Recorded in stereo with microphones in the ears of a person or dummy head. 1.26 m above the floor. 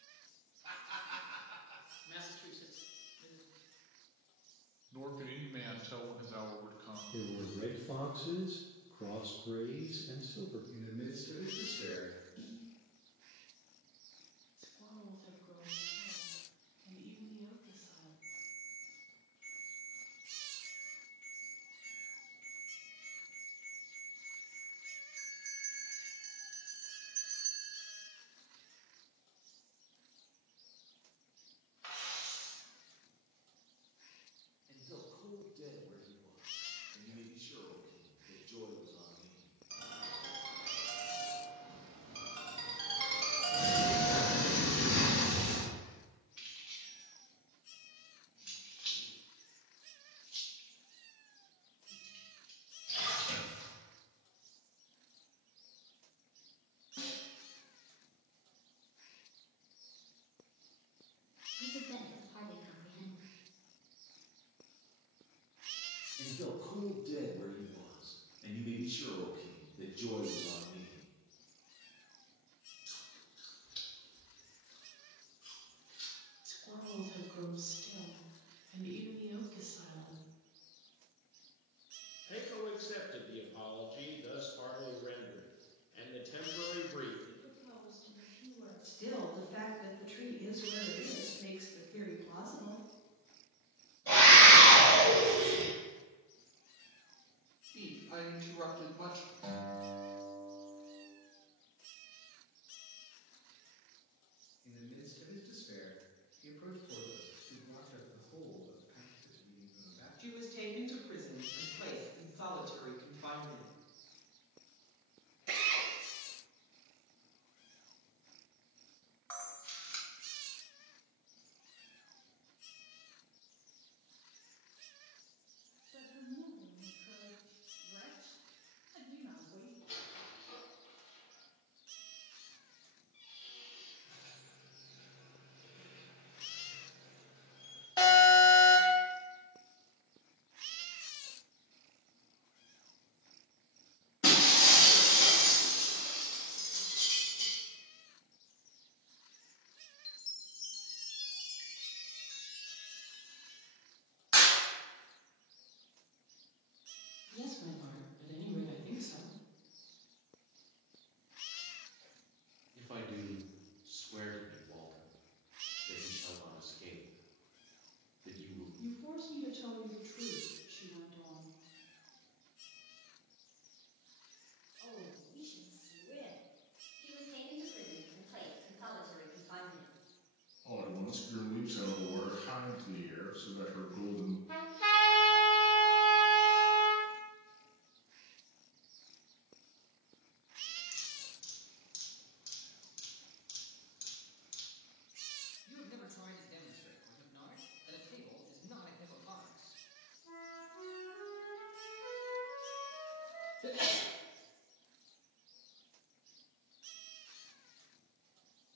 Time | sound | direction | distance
0.6 | laughter | 25° right (ahead or behind) | 1.0 m
2.0 | a woman speaking | 50° left (ahead or behind) | 0.8 m
4.9 | a man speaking | 15° right (ahead or behind) | 0.6 m
7.1 | a man speaking | 15° left (ahead or behind) | 0.6 m
10.7 | a man speaking | 40° left (ahead or behind) | 1.0 m
12.4 | a snare drum | 45° left (ahead or behind) | 1.2 m
14.6 | a woman speaking | 40° left (ahead or behind) | 1.4 m
18.2 | a ringtone | 35° left (ahead or behind) | 2.0 m
25.2 | a bell | 55° right (ahead or behind) | 0.6 m
31.8 | a dropped coin | 15° left (ahead or behind) | 1.8 m
34.7 | a man speaking | 5° left (ahead or behind) | 1.2 m
39.7 | a ringtone | 30° right (ahead or behind) | 0.8 m
43.6 | a sliding door | 65° left (ahead or behind) | 0.8 m
46.4 | keys jangling | 5° right (ahead or behind) | 0.8 m
52.9 | a splash | 65° left (ahead or behind) | 1.5 m
57.0 | a snare drum | 50° left (ahead or behind) | 0.7 m
61.6 | a woman speaking | 75° left (ahead or behind) | 1.1 m
66.2 | a man speaking | 20° left (ahead or behind) | 0.6 m
72.9 | chewing | 60° left (ahead or behind) | 1.1 m
76.5 | a woman speaking | 60° right (ahead or behind) | 1.0 m
82.3 | a man speaking | 30° left (ahead or behind) | 0.5 m
87.2 | a woman speaking | 10° left (ahead or behind) | 2.0 m
88.8 | a woman speaking | 45° left (ahead or behind) | 1.8 m
94.1 | a scream | 10° left (ahead or behind) | 1.4 m
97.7 | a woman speaking | 20° left (ahead or behind) | 1.9 m
99.4 | a guitar | 5° right (ahead or behind) | 1.2 m
104.6 | a man speaking | 45° left (ahead or behind) | 1.1 m
110.2 | a woman speaking | 60° left (ahead or behind) | 1.6 m
115.5 | a drill | 70° right (ahead or behind) | 0.7 m
119.3 | a camera shutter | 10° left (ahead or behind) | 0.7 m
125.9 | a woman speaking | 45° right (ahead or behind) | 0.5 m
129.8 | a squeak | 35° left (ahead or behind) | 0.6 m
134.1 | a squeak | 45° left (ahead or behind) | 0.6 m
138.0 | an alarm | 20° left (ahead or behind) | 1.0 m
144.2 | breaking glass | 50° left (ahead or behind) | 0.8 m
150.1 | a chime | 65° left (ahead or behind) | 0.6 m
154.3 | a clap | 25° left (ahead or behind) | 1.0 m
157.3 | a woman speaking | 65° left (ahead or behind) | 1.7 m
162.8 | a man speaking | 30° right (ahead or behind) | 0.8 m
168.8 | a woman speaking | 30° left (ahead or behind) | 1.6 m
174.8 | a woman speaking | 75° left (ahead or behind) | 1.4 m
177.0 | a woman speaking | 10° right (ahead or behind) | 1.5 m
180.7 | a man speaking | 35° left (ahead or behind) | 1.2 m
184.5 | a trumpet | 20° left (ahead or behind) | 0.6 m
190.9 | dripping | 55° left (ahead or behind) | 0.7 m
195.7 | a man speaking | 55° left (ahead or behind) | 0.7 m
200.2 | a flute | 65° left (ahead or behind) | 1.7 m
203.6 | a sneeze | 60° left (ahead or behind) | 1.1 m